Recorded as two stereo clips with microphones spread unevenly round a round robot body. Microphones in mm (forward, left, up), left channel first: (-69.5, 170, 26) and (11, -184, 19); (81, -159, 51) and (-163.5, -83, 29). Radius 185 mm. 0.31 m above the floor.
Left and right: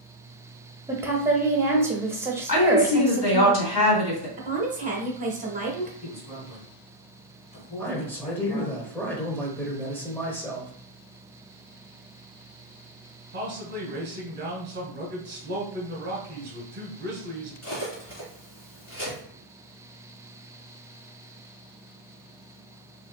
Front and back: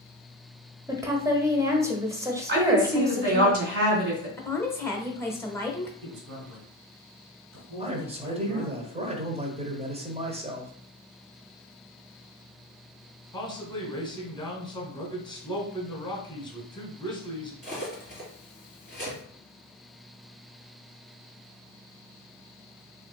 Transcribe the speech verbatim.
But Katharine answered with such spirit. I can see that they ought to have it if they... Upon his hand he placed a light and... He was grumbling. Well, I am sorry to hear that, for I don't like bitter medicine myself. Possibly racing down some rugged slope in the Rockies with two grizzlies.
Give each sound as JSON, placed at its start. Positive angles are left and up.
{"t": 0.9, "sound": "a woman speaking", "azimuth_deg": -150, "distance_m": 0.9}
{"t": 2.5, "sound": "a woman speaking", "azimuth_deg": 130, "distance_m": 1.9}
{"t": 4.4, "sound": "a woman speaking", "azimuth_deg": -95, "distance_m": 0.9}
{"t": 6.0, "sound": "a man speaking", "azimuth_deg": 175, "distance_m": 1.6}
{"t": 7.8, "sound": "a man speaking", "azimuth_deg": -175, "distance_m": 1.0}
{"t": 13.3, "sound": "a man speaking", "azimuth_deg": -80, "distance_m": 1.4}
{"t": 17.6, "sound": "cutlery clinking", "azimuth_deg": 55, "distance_m": 2.0}